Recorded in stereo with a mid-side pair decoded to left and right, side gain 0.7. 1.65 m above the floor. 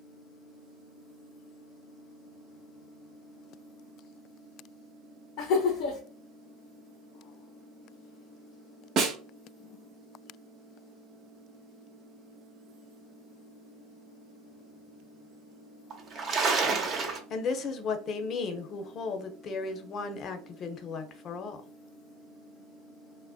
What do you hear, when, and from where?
5.4 s laughter: 65° left, 0.5 m
9.0 s a snare drum: 45° right, 0.7 m
15.9 s a splash: 40° right, 0.6 m
17.3 s a woman speaking: 45° left, 0.6 m